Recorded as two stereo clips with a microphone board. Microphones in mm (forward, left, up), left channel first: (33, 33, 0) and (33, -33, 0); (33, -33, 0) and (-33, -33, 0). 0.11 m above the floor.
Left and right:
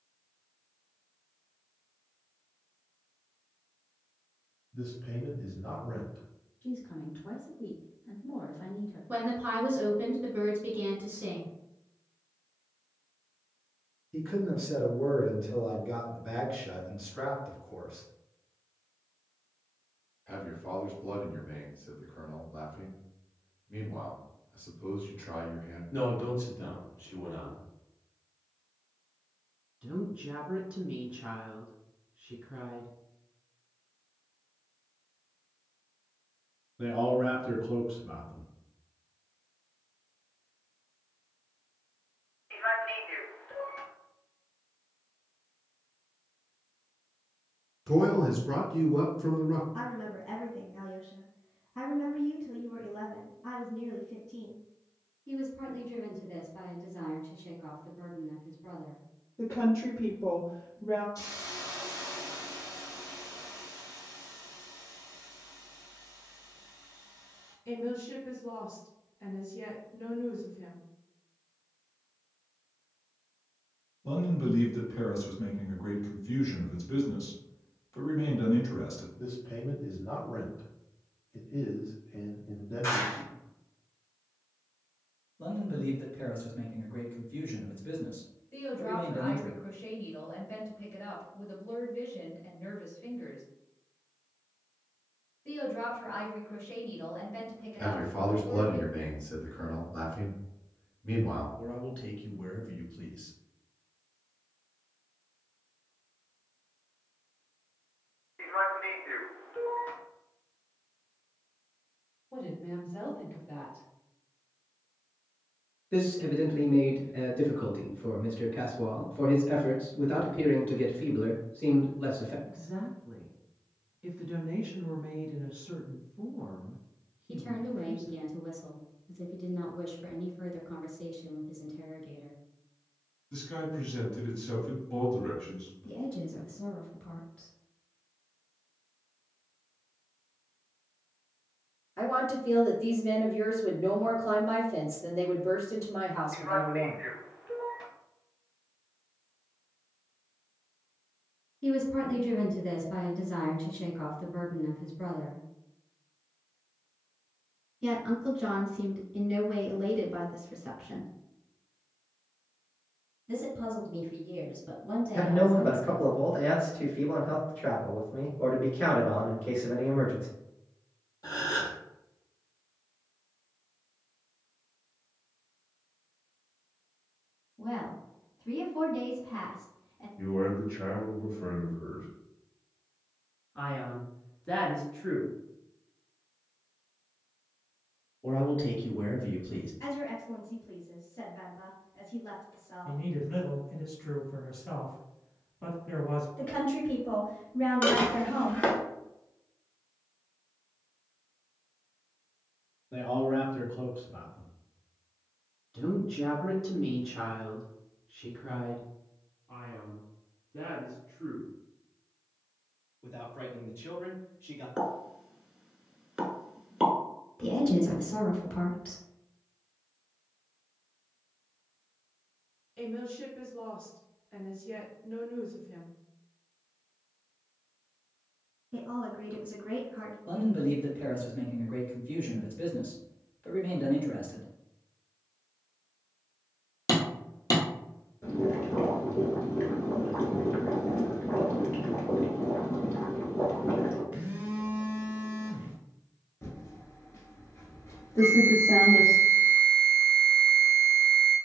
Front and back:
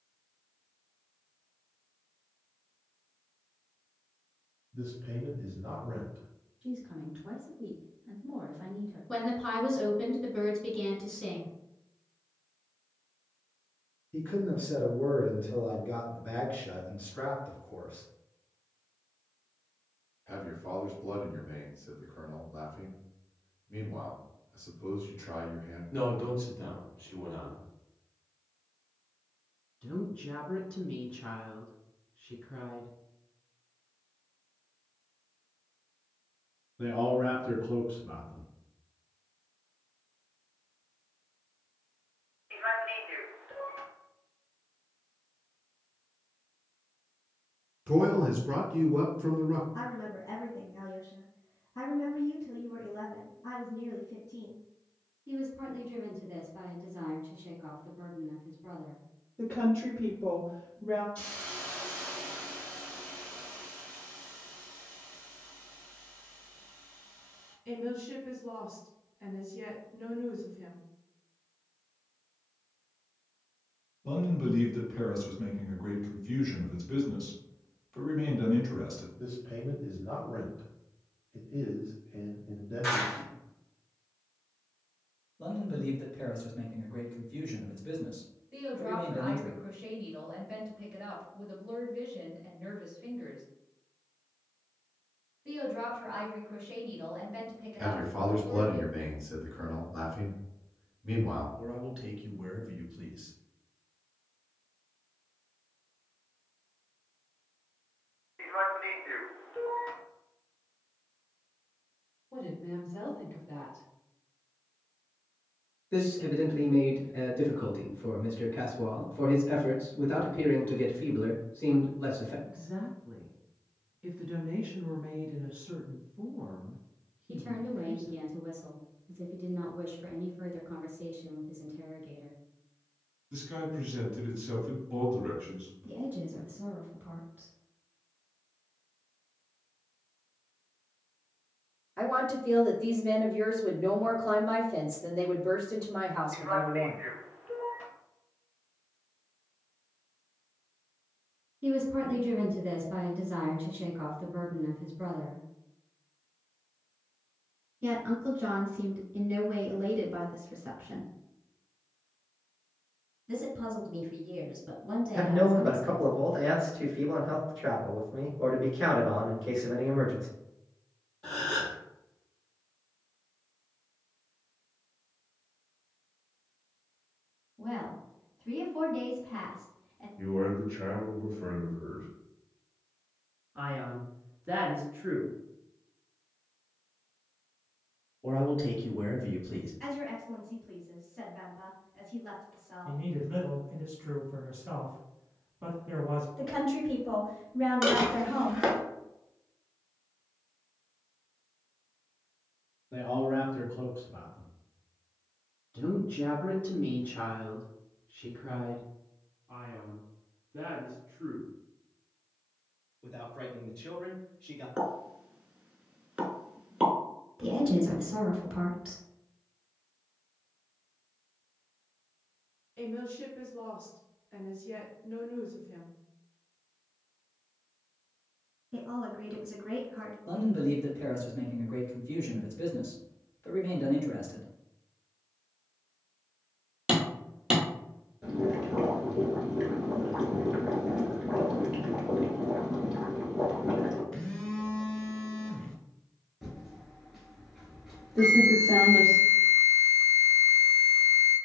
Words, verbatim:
This payment is not rent. She's coming twice a week and more if I need her. When the pie was opened, the birds began to sing. He couldn't have said a word until I'd got the bag shut and strapped, of course. Have your father's blood in your veins, said the colonel, laughing. Meanwhile, I suppose you try your hand. No, don't sit down, she went on. Don't jabber it to me, child, she cried. They all wrapped their cloaks about them. He might need you. Toil has brought you up from the rock. I remember everything, Alyosha. I remember you till you were eleven. I was nearly fifteen. He was partly driven to this by a desire to shake off the burden of his brother. The country people round. Emil's ship is lost, and as yet no news of him. London believed that Paris was making a great confusion of its business, but remained uninterested. This payment is not rent. It is an indemnity. London believed that Paris was making a great confusion of its business. Theo dropped her ivory crochet needle and bent to pick it up with a blurred vision and nervous fingers. Theo dropped her ivory crochet needle and bent to pick it up. Have your father's blood in your veins, said the colonel, laughing. Meanwhile, or I will take you wherever you please. He might need you. What did Mamselle think of that? This evidently made a difficulty for Mister Caswall, for his efforts, without appearing to get feebler, seemed less effective. Exactly. If the donation were made in a certain form... He, he turned away and began to whistle, as if he did not wish for any further conversation with his interrogator. The sky presented itself in all directions. The edges are the sorrowful parts. I want to feel that these men of yours would no more climb my fence than they would burst into my house he without a warrant. He was partly driven to this by a desire to shake off the burden of his brother. Yet Uncle John seemed in no way elated by this reception. This had puzzled me for years, but one day I had no one but a couple of old aunts too feeble in health to travel with me, or to be counted on in case of any emergency. Well, three or four days passed, and you are the child of a friend of hers. Ion, that is true. Or I will take you wherever you please. As your excellency pleases, said Vampa, as he left the cell. He needed little, it is true, for herself, but there was... The country people round about their homes. They all wrapped their cloaks about them. Don't jabber it to me, child, she cried. Ion, that is true. Without frightening the children, she got... The edges are the sorrowful parts. Emil's ship is lost, and as yet no news of him. They all agreed it was a great heart. London believed that Paris was making a great confusion of its business, but remained uninterested. This is the sound of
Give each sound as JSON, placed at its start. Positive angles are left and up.
{"t": 4.7, "sound": "a man speaking", "azimuth_deg": 145, "distance_m": 1.3}
{"t": 6.6, "sound": "a woman speaking", "azimuth_deg": 115, "distance_m": 1.2}
{"t": 9.1, "sound": "a woman speaking", "azimuth_deg": -75, "distance_m": 1.1}
{"t": 14.1, "sound": "a man speaking", "azimuth_deg": 5, "distance_m": 1.4}
{"t": 20.3, "sound": "a man speaking", "azimuth_deg": 35, "distance_m": 1.8}
{"t": 25.9, "sound": "a man speaking", "azimuth_deg": 65, "distance_m": 1.4}
{"t": 29.8, "sound": "a woman speaking", "azimuth_deg": -45, "distance_m": 1.1}
{"t": 36.8, "sound": "a man speaking", "azimuth_deg": -20, "distance_m": 1.1}
{"t": 42.5, "sound": "a man speaking", "azimuth_deg": 130, "distance_m": 1.6}
{"t": 47.9, "sound": "a man speaking", "azimuth_deg": 170, "distance_m": 1.2}
{"t": 49.7, "sound": "a woman speaking", "azimuth_deg": 15, "distance_m": 2.0}
{"t": 55.3, "sound": "a woman speaking", "azimuth_deg": 135, "distance_m": 1.5}
{"t": 59.4, "sound": "a woman speaking", "azimuth_deg": 65, "distance_m": 1.9}
{"t": 61.1, "sound": "a hiss", "azimuth_deg": 65, "distance_m": 1.7}
{"t": 67.7, "sound": "a woman speaking", "azimuth_deg": 100, "distance_m": 1.8}
{"t": 74.0, "sound": "a man speaking", "azimuth_deg": 80, "distance_m": 1.8}
{"t": 79.2, "sound": "a man speaking", "azimuth_deg": 70, "distance_m": 1.5}
{"t": 82.8, "sound": "a clap", "azimuth_deg": 90, "distance_m": 1.8}
{"t": 85.4, "sound": "a man speaking", "azimuth_deg": 55, "distance_m": 1.7}
{"t": 88.5, "sound": "a woman speaking", "azimuth_deg": 110, "distance_m": 1.7}
{"t": 95.5, "sound": "a woman speaking", "azimuth_deg": 110, "distance_m": 1.9}
{"t": 97.8, "sound": "a man speaking", "azimuth_deg": 100, "distance_m": 1.5}
{"t": 101.6, "sound": "a man speaking", "azimuth_deg": 120, "distance_m": 1.1}
{"t": 108.4, "sound": "a man speaking", "azimuth_deg": 60, "distance_m": 1.1}
{"t": 112.3, "sound": "a woman speaking", "azimuth_deg": 45, "distance_m": 1.9}
{"t": 115.9, "sound": "a man speaking", "azimuth_deg": 40, "distance_m": 1.6}
{"t": 122.5, "sound": "a woman speaking", "azimuth_deg": -135, "distance_m": 1.2}
{"t": 127.3, "sound": "a woman speaking", "azimuth_deg": 170, "distance_m": 1.2}
{"t": 133.3, "sound": "a man speaking", "azimuth_deg": 135, "distance_m": 1.4}
{"t": 135.8, "sound": "a woman speaking", "azimuth_deg": 150, "distance_m": 1.3}
{"t": 142.0, "sound": "a woman speaking", "azimuth_deg": 65, "distance_m": 1.9}
{"t": 146.3, "sound": "a man speaking", "azimuth_deg": -165, "distance_m": 1.1}
{"t": 151.6, "sound": "a woman speaking", "azimuth_deg": 155, "distance_m": 1.2}
{"t": 157.8, "sound": "a woman speaking", "azimuth_deg": -165, "distance_m": 1.2}
{"t": 163.3, "sound": "a woman speaking", "azimuth_deg": -115, "distance_m": 1.2}
{"t": 165.1, "sound": "a man speaking", "azimuth_deg": 85, "distance_m": 1.2}
{"t": 171.2, "sound": "a gasp", "azimuth_deg": 75, "distance_m": 1.2}
{"t": 177.6, "sound": "a woman speaking", "azimuth_deg": 85, "distance_m": 1.8}
{"t": 180.2, "sound": "a man speaking", "azimuth_deg": 55, "distance_m": 1.3}
{"t": 183.6, "sound": "a man speaking", "azimuth_deg": 155, "distance_m": 1.3}
{"t": 188.2, "sound": "a man speaking", "azimuth_deg": 40, "distance_m": 1.7}
{"t": 189.8, "sound": "a woman speaking", "azimuth_deg": 80, "distance_m": 2.0}
{"t": 192.8, "sound": "a man speaking", "azimuth_deg": 150, "distance_m": 1.4}
{"t": 196.4, "sound": "a woman speaking", "azimuth_deg": 90, "distance_m": 1.5}
{"t": 197.8, "sound": "dishes clattering", "azimuth_deg": 110, "distance_m": 0.8}
{"t": 202.9, "sound": "a man speaking", "azimuth_deg": 45, "distance_m": 1.5}
{"t": 205.7, "sound": "a woman speaking", "azimuth_deg": 0, "distance_m": 1.2}
{"t": 209.5, "sound": "a man speaking", "azimuth_deg": 135, "distance_m": 1.5}
{"t": 213.0, "sound": "a man speaking", "azimuth_deg": 70, "distance_m": 1.6}
{"t": 214.8, "sound": "a pop", "azimuth_deg": -150, "distance_m": 0.7}
{"t": 217.4, "sound": "a woman speaking", "azimuth_deg": 125, "distance_m": 1.1}
{"t": 222.8, "sound": "a woman speaking", "azimuth_deg": 25, "distance_m": 1.3}
{"t": 228.7, "sound": "a woman speaking", "azimuth_deg": -120, "distance_m": 1.4}
{"t": 230.2, "sound": "a man speaking", "azimuth_deg": 35, "distance_m": 1.8}
{"t": 236.9, "sound": "hammering", "azimuth_deg": 105, "distance_m": 0.9}
{"t": 238.2, "sound": "boiling", "azimuth_deg": 105, "distance_m": 1.4}
{"t": 244.1, "sound": "a phone buzzing", "azimuth_deg": -65, "distance_m": 0.8}
{"t": 246.4, "sound": "typing on a keyboard", "azimuth_deg": 95, "distance_m": 0.8}
{"t": 248.2, "sound": "a flute", "azimuth_deg": -75, "distance_m": 0.6}